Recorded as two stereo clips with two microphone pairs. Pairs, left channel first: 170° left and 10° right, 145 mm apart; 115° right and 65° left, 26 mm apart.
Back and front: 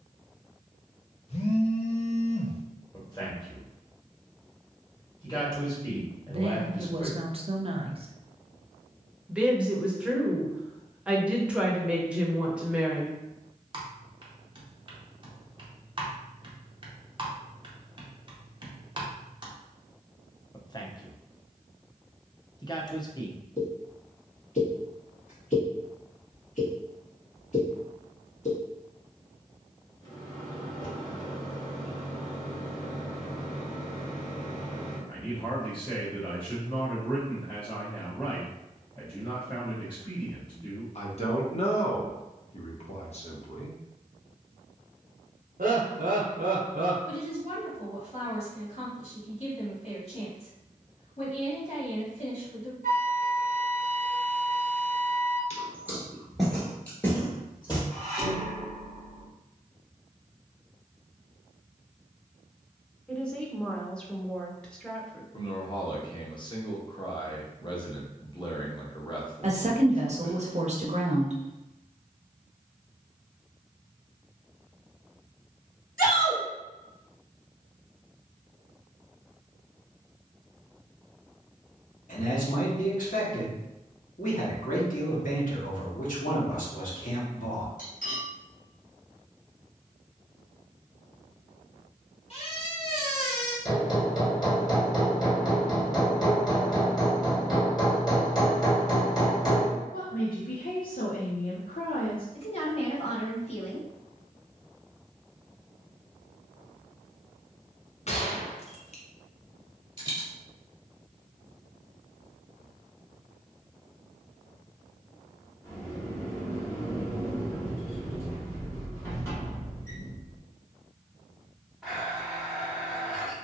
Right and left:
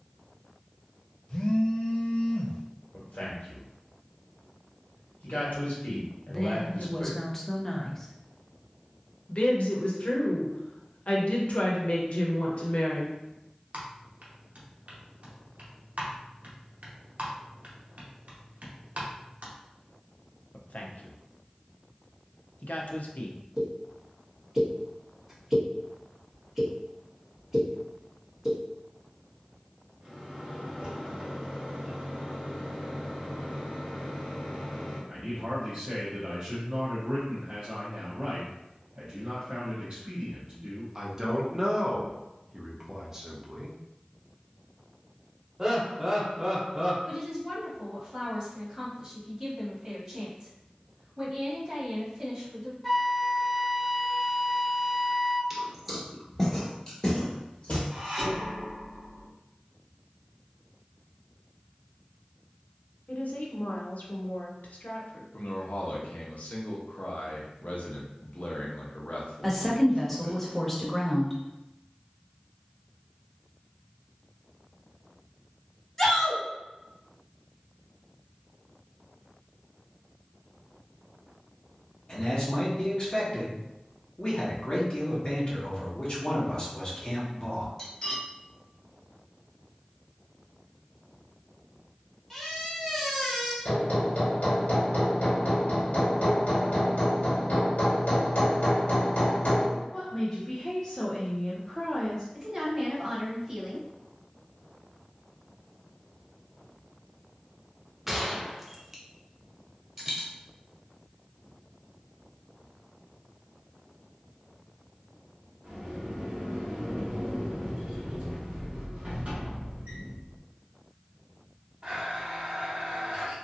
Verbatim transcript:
Thank you. He got to his feet and left It as was quick. not so nice. Bibbs, it was true. I did try to make Jim want to marry. Thank you. He got to his feet. I need hardly say that I should not have written as I now write, had you not found it expedient to do. I don't know, he replied simply. But it is wonderful what flowers can accomplish if you give them a fair chance. When Anne and Diana finished with the... It is eight miles from Warwick to Stratford. From the R'halla came a single cry, resonant, blaring like a wrathful... A second vessel was forced aground. And as might be expected, we had a great deal of banter over which one of us was Camp Baugh. What made you behave so, Amy, and cry and... Is he not a man of honor and feeling?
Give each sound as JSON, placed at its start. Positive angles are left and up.
{"t": 1.3, "sound": "a phone buzzing", "azimuth_deg": -170, "distance_m": 0.5}
{"t": 2.9, "sound": "a man speaking", "azimuth_deg": -130, "distance_m": 1.2}
{"t": 6.2, "sound": "a woman speaking", "azimuth_deg": -50, "distance_m": 0.5}
{"t": 9.3, "sound": "a woman speaking", "azimuth_deg": -90, "distance_m": 0.7}
{"t": 13.7, "sound": "typing on a keyboard", "azimuth_deg": 40, "distance_m": 0.7}
{"t": 20.5, "sound": "a man speaking", "azimuth_deg": -135, "distance_m": 0.6}
{"t": 23.6, "sound": "a pop", "azimuth_deg": 135, "distance_m": 1.5}
{"t": 30.0, "sound": "a microwave", "azimuth_deg": 110, "distance_m": 1.9}
{"t": 35.1, "sound": "a man speaking", "azimuth_deg": 110, "distance_m": 1.2}
{"t": 41.0, "sound": "a man speaking", "azimuth_deg": 130, "distance_m": 0.7}
{"t": 45.6, "sound": "laughter", "azimuth_deg": -15, "distance_m": 0.8}
{"t": 47.1, "sound": "a woman speaking", "azimuth_deg": 125, "distance_m": 1.9}
{"t": 52.8, "sound": "a flute", "azimuth_deg": -30, "distance_m": 0.5}
{"t": 55.5, "sound": "footsteps", "azimuth_deg": 15, "distance_m": 1.5}
{"t": 57.9, "sound": "dishes clattering", "azimuth_deg": 100, "distance_m": 1.8}
{"t": 63.1, "sound": "a woman speaking", "azimuth_deg": -110, "distance_m": 0.7}
{"t": 65.3, "sound": "a man speaking", "azimuth_deg": -135, "distance_m": 0.8}
{"t": 69.4, "sound": "a woman speaking", "azimuth_deg": -40, "distance_m": 0.7}
{"t": 76.0, "sound": "a shout", "azimuth_deg": 165, "distance_m": 1.8}
{"t": 82.1, "sound": "a man speaking", "azimuth_deg": -175, "distance_m": 1.2}
{"t": 87.8, "sound": "cutlery clinking", "azimuth_deg": 165, "distance_m": 1.3}
{"t": 92.3, "sound": "a squeak", "azimuth_deg": 155, "distance_m": 1.1}
{"t": 93.7, "sound": "hammering", "azimuth_deg": -130, "distance_m": 1.3}
{"t": 99.8, "sound": "a woman speaking", "azimuth_deg": 165, "distance_m": 0.5}
{"t": 102.3, "sound": "a woman speaking", "azimuth_deg": 125, "distance_m": 1.1}
{"t": 108.1, "sound": "a gunshot", "azimuth_deg": 140, "distance_m": 0.6}
{"t": 110.0, "sound": "a dropped coin", "azimuth_deg": -10, "distance_m": 1.3}
{"t": 115.6, "sound": "a sliding door", "azimuth_deg": 100, "distance_m": 1.4}
{"t": 121.8, "sound": "a blender", "azimuth_deg": 75, "distance_m": 1.5}